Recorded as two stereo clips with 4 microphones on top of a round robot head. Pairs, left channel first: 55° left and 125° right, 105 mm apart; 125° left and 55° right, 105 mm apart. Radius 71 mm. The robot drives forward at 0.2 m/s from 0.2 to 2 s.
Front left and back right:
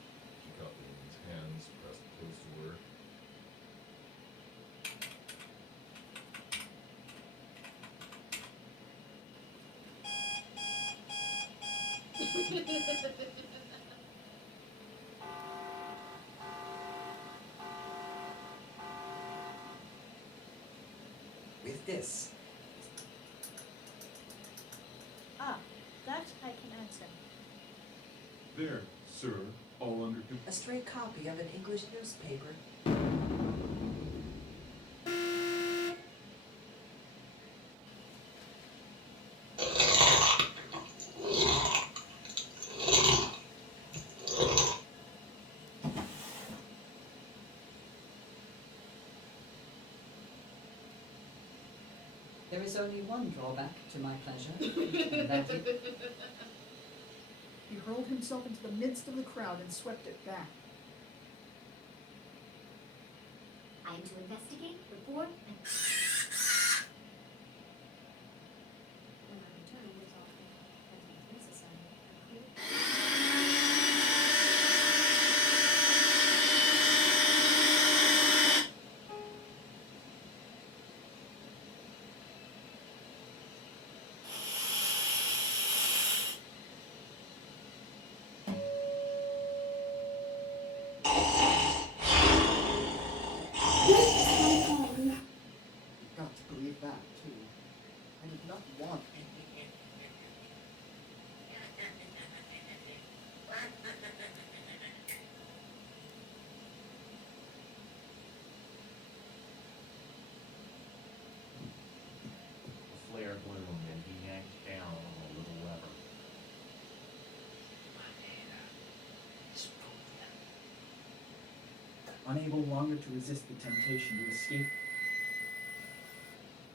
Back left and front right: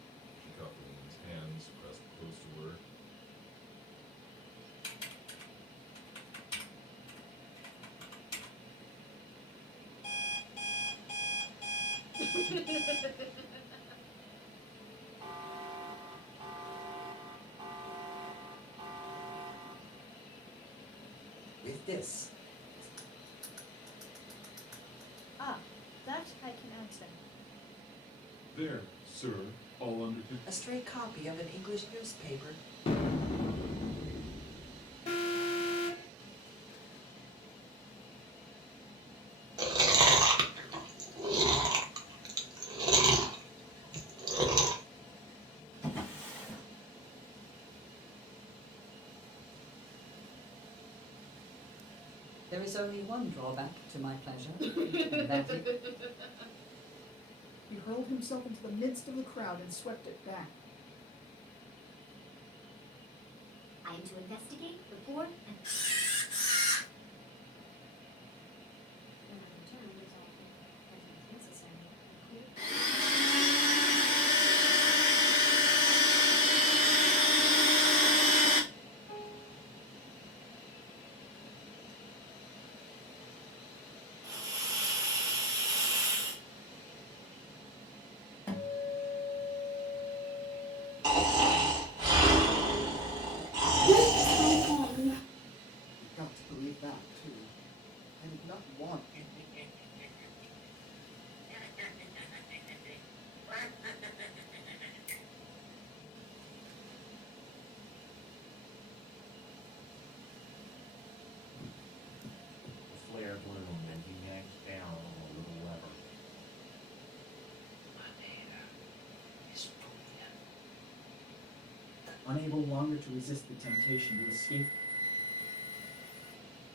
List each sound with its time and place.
0.4 s a man speaking: 140° right, 1.7 m; by 2.9 s 145° right, 1.9 m
4.8 s typing on a keyboard: 155° left, 1.7 m
10.0 s an alarm clock: 155° left, 1.1 m
12.2 s laughter: 170° right, 0.6 m
15.2 s a buzzer: 80° right, 0.6 m
21.6 s a man speaking: 140° left, 1.0 m
23.0 s cutlery clinking: 140° right, 1.9 m
25.4 s a woman speaking: 100° left, 0.5 m
28.5 s a man speaking: 160° left, 1.1 m
30.5 s a woman speaking: 150° right, 1.1 m
32.9 s an explosion: 90° left, 0.5 m
35.1 s an alarm: 110° left, 0.9 m
39.6 s chewing: 100° right, 0.7 m
45.8 s a drawer: 160° right, 1.2 m
52.5 s a man speaking: 115° right, 0.9 m
54.6 s laughter: 100° right, 1.0 m
57.7 s a woman speaking: 145° left, 0.6 m
63.8 s a woman speaking: 135° right, 1.4 m
65.6 s a camera shutter: 165° left, 0.9 m
69.3 s a woman speaking: 115° left, 1.1 m
72.6 s a blender: 145° left, 0.7 m
79.1 s a piano: 115° left, 1.0 m
84.2 s a hiss: 95° right, 0.8 m
88.5 s a guitar: 160° right, 0.7 m
91.0 s snoring: 110° right, 0.9 m
93.9 s a child speaking: 135° right, 0.5 m
96.0 s a man speaking: 155° left, 1.2 m
99.1 s laughter: 150° right, 1.8 m
105.1 s a finger snap: 135° left, 1.2 m
111.5 s tapping: 170° left, 1.1 m
112.9 s a man speaking: 160° left, 1.4 m
117.9 s whispering: straight behind, 1.4 m
122.2 s a man speaking: 165° left, 1.0 m
123.6 s a flute: 100° left, 0.5 m